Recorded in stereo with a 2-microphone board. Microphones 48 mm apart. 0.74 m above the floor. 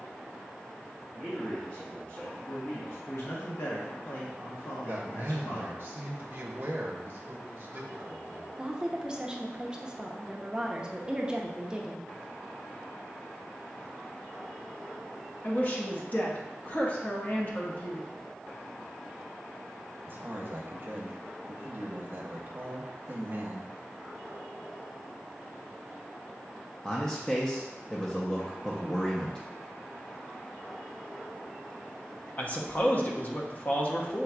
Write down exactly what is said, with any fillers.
Gatorade is full of such ingredients. There's nothing better than playing on phone That in man part Xbox. seemed to be aware of his football's difficulty. Softly the procession approached the spot where the marauders were energetically digging. I wish she was dead. Curse her and her beauty. As far as I could judge, the figure was that of a tall, thin man. On his face, there was a look of worriment. I supposed it was what the falls were for.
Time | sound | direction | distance
1.1 | a man speaking | 20° left (ahead or behind) | 1.2 m
3.1 | a man speaking | 55° left (ahead or behind) | 1.0 m
4.8 | a man speaking | 40° right (ahead or behind) | 0.6 m
8.6 | a woman speaking | 20° right (ahead or behind) | 0.6 m
15.4 | a woman speaking | 35° left (ahead or behind) | 0.9 m
20.1 | a man speaking | 45° right (ahead or behind) | 0.8 m
26.8 | a man speaking | 15° left (ahead or behind) | 0.7 m
32.4 | a man speaking | 35° left (ahead or behind) | 0.7 m